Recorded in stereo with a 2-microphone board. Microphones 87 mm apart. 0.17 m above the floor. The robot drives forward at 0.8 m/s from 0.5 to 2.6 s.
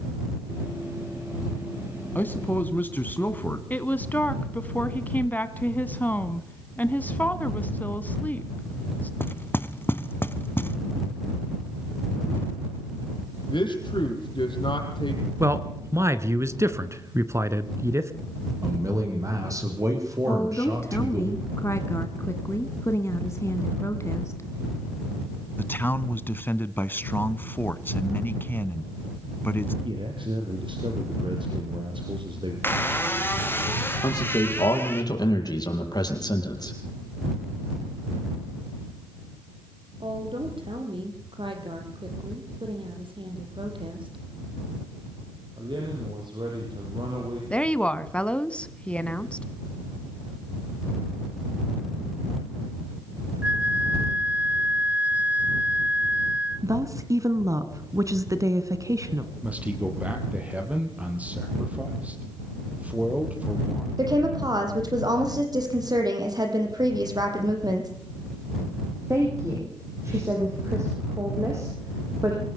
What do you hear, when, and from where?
2.1 s a man speaking: 20° left (ahead or behind), 1.3 m
3.7 s a woman speaking: 20° left (ahead or behind), 1.2 m
9.2 s knocking: 25° left (ahead or behind), 1.1 m
13.5 s a man speaking: 65° left (ahead or behind), 6.5 m
15.4 s a man speaking: 35° right (ahead or behind), 1.9 m
18.6 s a man speaking: 40° right (ahead or behind), 8 m
20.2 s a woman speaking: 30° left (ahead or behind), 1.7 m
25.6 s a man speaking: 25° left (ahead or behind), 1.1 m
29.8 s a man speaking: 70° right (ahead or behind), 3 m
32.6 s a squeak: 25° left (ahead or behind), 2.5 m
34.0 s a man speaking: 50° left (ahead or behind), 6 m
40.0 s a woman speaking: 75° right (ahead or behind), 6 m
45.6 s a man speaking: 65° right (ahead or behind), 6.5 m
47.5 s a woman speaking: 15° left (ahead or behind), 1.2 m
53.4 s a flute: 15° right (ahead or behind), 0.7 m
56.6 s a woman speaking: 40° right (ahead or behind), 2.0 m
59.4 s a man speaking: 15° right (ahead or behind), 4.5 m
64.0 s a woman speaking: 50° right (ahead or behind), 5.5 m
69.1 s a woman speaking: 35° right (ahead or behind), 7 m